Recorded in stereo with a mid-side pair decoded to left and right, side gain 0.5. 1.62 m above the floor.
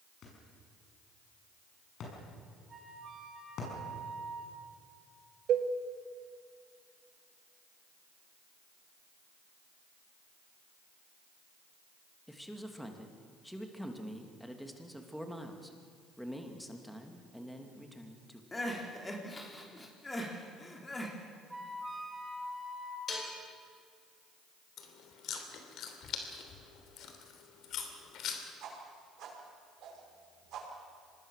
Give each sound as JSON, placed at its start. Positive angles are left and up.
{"t": 0.2, "sound": "a thud", "azimuth_deg": 60, "distance_m": 7.0}
{"t": 2.7, "sound": "a flute", "azimuth_deg": -45, "distance_m": 3.5}
{"t": 5.5, "sound": "a cowbell", "azimuth_deg": -65, "distance_m": 1.8}
{"t": 12.3, "sound": "a man speaking", "azimuth_deg": 5, "distance_m": 2.5}
{"t": 18.5, "sound": "crying", "azimuth_deg": 20, "distance_m": 3.5}
{"t": 21.5, "sound": "a flute", "azimuth_deg": -15, "distance_m": 4.0}
{"t": 23.1, "sound": "dishes clattering", "azimuth_deg": 45, "distance_m": 4.5}
{"t": 24.8, "sound": "chewing", "azimuth_deg": 70, "distance_m": 3.0}
{"t": 28.6, "sound": "a whoosh", "azimuth_deg": -65, "distance_m": 6.0}